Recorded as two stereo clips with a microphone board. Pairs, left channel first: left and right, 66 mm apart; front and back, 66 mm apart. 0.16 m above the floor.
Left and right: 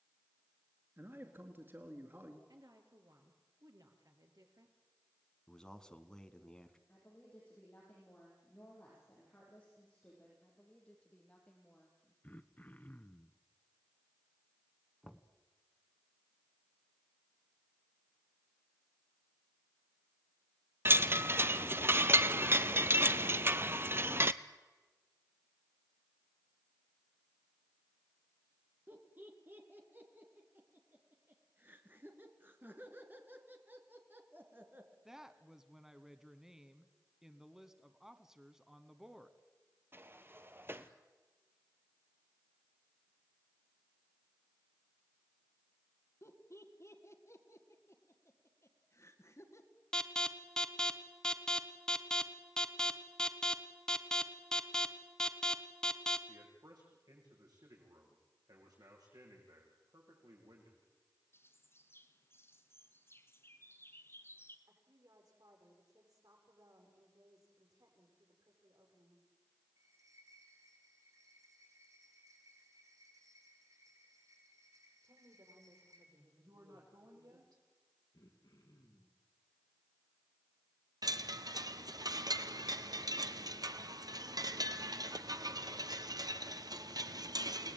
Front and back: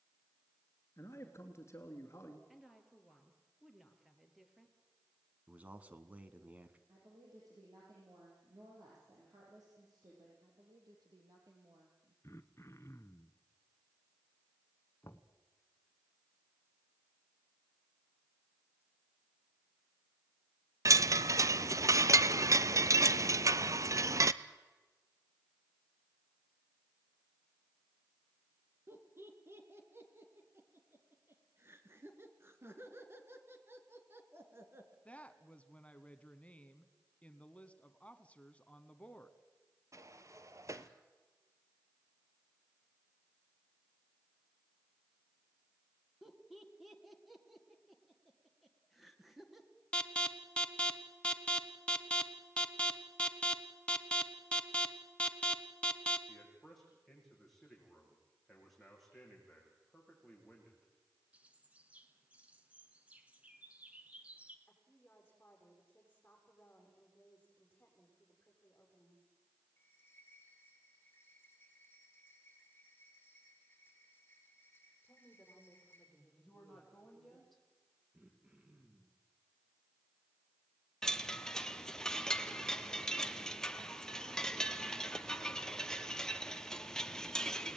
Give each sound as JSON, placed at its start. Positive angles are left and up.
{"t": 1.0, "sound": "a man speaking", "azimuth_deg": -40, "distance_m": 2.5}
{"t": 2.5, "sound": "a woman speaking", "azimuth_deg": -90, "distance_m": 3.5}
{"t": 5.5, "sound": "a man speaking", "azimuth_deg": 155, "distance_m": 1.4}
{"t": 6.9, "sound": "a woman speaking", "azimuth_deg": 160, "distance_m": 7.0}
{"t": 10.4, "sound": "a woman speaking", "azimuth_deg": 165, "distance_m": 4.0}
{"t": 12.2, "sound": "throat clearing", "azimuth_deg": 30, "distance_m": 0.9}
{"t": 15.0, "sound": "knocking", "azimuth_deg": 5, "distance_m": 1.0}
{"t": 20.9, "sound": "a chime", "azimuth_deg": -140, "distance_m": 0.6}
{"t": 28.9, "sound": "laughter", "azimuth_deg": -140, "distance_m": 2.5}
{"t": 35.0, "sound": "a woman speaking", "azimuth_deg": -20, "distance_m": 1.2}
{"t": 39.9, "sound": "a sliding door", "azimuth_deg": -140, "distance_m": 1.2}
{"t": 46.2, "sound": "laughter", "azimuth_deg": 90, "distance_m": 1.9}
{"t": 49.9, "sound": "an alarm", "azimuth_deg": 35, "distance_m": 1.2}
{"t": 56.3, "sound": "a man speaking", "azimuth_deg": -85, "distance_m": 8.0}
{"t": 61.3, "sound": "a bird", "azimuth_deg": 120, "distance_m": 1.7}
{"t": 64.7, "sound": "a woman speaking", "azimuth_deg": -65, "distance_m": 7.5}
{"t": 69.8, "sound": "a bell", "azimuth_deg": -60, "distance_m": 9.0}
{"t": 75.0, "sound": "a woman speaking", "azimuth_deg": -65, "distance_m": 6.5}
{"t": 76.4, "sound": "a woman speaking", "azimuth_deg": -90, "distance_m": 6.5}
{"t": 78.1, "sound": "throat clearing", "azimuth_deg": 110, "distance_m": 3.5}
{"t": 81.0, "sound": "a chime", "azimuth_deg": -80, "distance_m": 1.0}